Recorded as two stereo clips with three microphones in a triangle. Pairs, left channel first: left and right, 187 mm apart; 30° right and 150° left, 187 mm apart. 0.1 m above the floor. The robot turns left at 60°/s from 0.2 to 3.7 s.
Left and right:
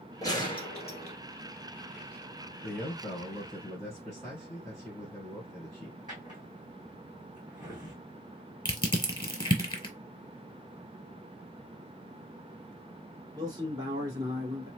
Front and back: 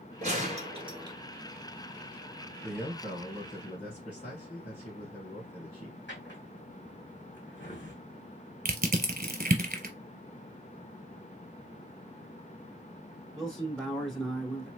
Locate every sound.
0.2 s a gunshot: 150° left, 1.5 m; by 1.2 s 95° left, 1.5 m
2.6 s a man speaking: 70° left, 3 m; by 6.0 s 5° left, 3 m
6.1 s a drawer: 20° right, 2.5 m
8.7 s crushing: 140° left, 1.3 m
13.4 s a man speaking: 115° right, 1.6 m